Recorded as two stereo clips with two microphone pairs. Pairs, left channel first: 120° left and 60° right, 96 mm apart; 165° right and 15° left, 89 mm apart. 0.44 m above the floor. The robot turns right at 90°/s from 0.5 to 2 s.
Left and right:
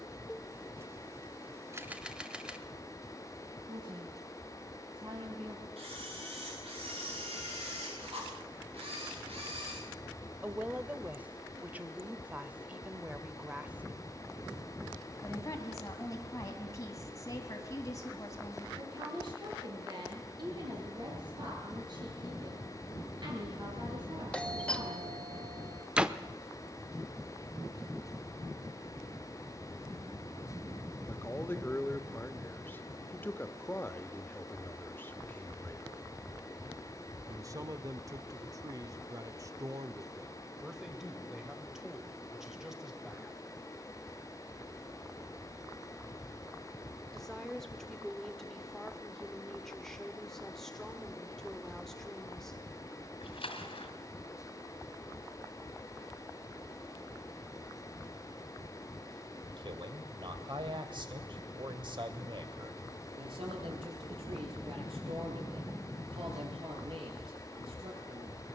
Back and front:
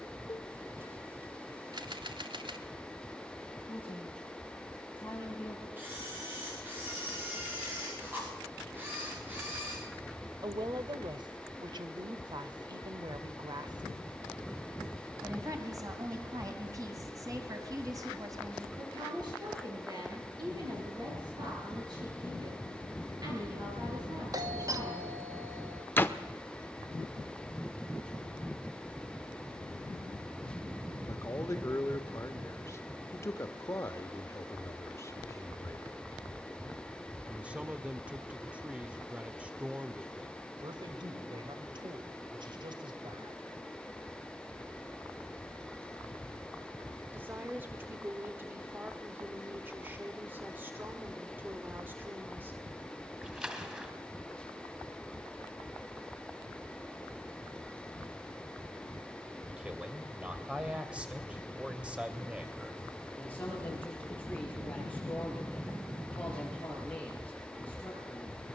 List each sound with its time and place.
0.3 s a cowbell: 170° right, 1.0 m; by 0.5 s 165° right, 1.0 m
1.7 s a camera shutter: 5° right, 1.5 m; by 2.7 s 15° left, 1.5 m
3.7 s a woman speaking: 95° right, 3.5 m
5.8 s a camera shutter: 50° right, 8.5 m
10.4 s a woman speaking: 10° left, 1.4 m
15.2 s a woman speaking: 65° left, 4 m
18.8 s a woman speaking: 20° right, 8.5 m
24.3 s a doorbell: 40° left, 1.7 m
26.0 s a door slam: 125° right, 0.9 m
31.1 s a man speaking: 170° left, 1.3 m
37.2 s a man speaking: 50° right, 0.9 m
40.6 s a man speaking: 25° left, 2.5 m
47.1 s a woman speaking: 35° left, 1.3 m
53.2 s a splash: 95° left, 2.5 m
59.6 s a man speaking: 55° right, 2.5 m
63.1 s a man speaking: 90° right, 7.5 m